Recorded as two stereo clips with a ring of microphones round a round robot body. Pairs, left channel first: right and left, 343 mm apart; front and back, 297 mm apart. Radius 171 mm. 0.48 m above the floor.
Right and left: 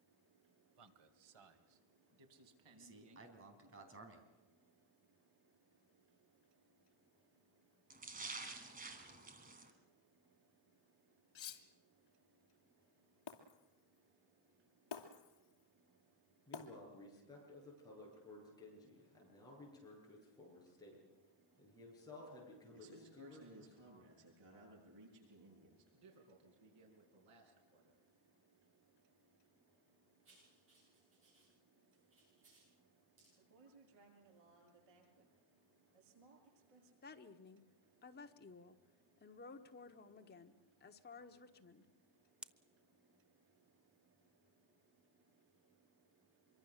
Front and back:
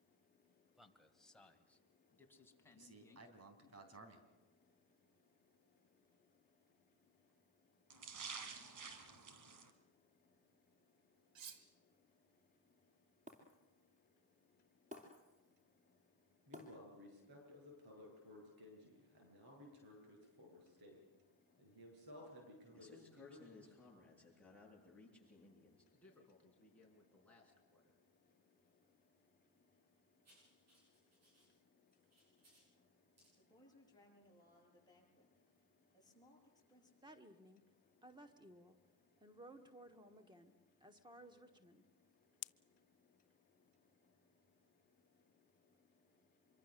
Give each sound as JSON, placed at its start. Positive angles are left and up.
{"t": 0.8, "sound": "a man speaking", "azimuth_deg": 90, "distance_m": 2.5}
{"t": 2.8, "sound": "a man speaking", "azimuth_deg": 145, "distance_m": 3.5}
{"t": 7.9, "sound": "a splash", "azimuth_deg": 155, "distance_m": 2.5}
{"t": 11.3, "sound": "cutlery clinking", "azimuth_deg": -140, "distance_m": 1.6}
{"t": 13.3, "sound": "breaking glass", "azimuth_deg": -110, "distance_m": 2.5}
{"t": 16.5, "sound": "a man speaking", "azimuth_deg": -170, "distance_m": 9.5}
{"t": 22.8, "sound": "a man speaking", "azimuth_deg": 90, "distance_m": 10.0}
{"t": 25.9, "sound": "a man speaking", "azimuth_deg": 85, "distance_m": 4.5}
{"t": 30.2, "sound": "writing", "azimuth_deg": 145, "distance_m": 10.0}
{"t": 33.4, "sound": "a woman speaking", "azimuth_deg": 75, "distance_m": 9.5}
{"t": 37.0, "sound": "a woman speaking", "azimuth_deg": -120, "distance_m": 1.2}
{"t": 42.4, "sound": "a pop", "azimuth_deg": 5, "distance_m": 0.5}